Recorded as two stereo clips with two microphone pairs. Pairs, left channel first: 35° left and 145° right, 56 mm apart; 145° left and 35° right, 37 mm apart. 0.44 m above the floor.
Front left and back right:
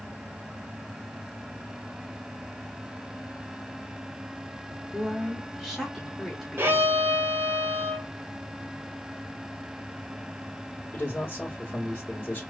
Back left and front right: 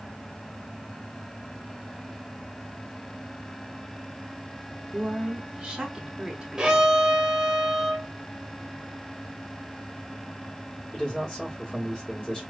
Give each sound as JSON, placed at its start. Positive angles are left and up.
{"t": 4.9, "sound": "a woman speaking", "azimuth_deg": -65, "distance_m": 0.8}
{"t": 6.6, "sound": "a violin", "azimuth_deg": -105, "distance_m": 0.7}
{"t": 10.9, "sound": "a man speaking", "azimuth_deg": 60, "distance_m": 1.2}